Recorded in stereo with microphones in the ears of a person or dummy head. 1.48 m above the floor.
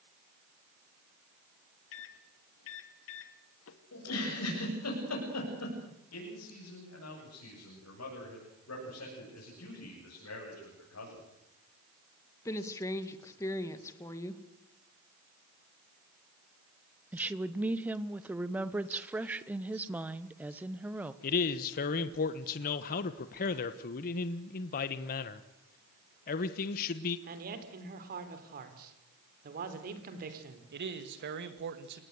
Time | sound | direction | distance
1.9 | a microwave | 75° left (ahead or behind) | 1.9 m
3.9 | a giggle | 85° left | 7.5 m
6.1 | a man speaking | 75° left (ahead or behind) | 9 m
12.4 | a woman speaking | 15° left (ahead or behind) | 1.7 m
17.1 | a woman speaking | 10° right (ahead or behind) | 1.3 m
21.2 | a man speaking | 45° left (ahead or behind) | 1.1 m
27.3 | a man speaking | 50° right (ahead or behind) | 4 m
30.7 | a man speaking | 55° right (ahead or behind) | 2 m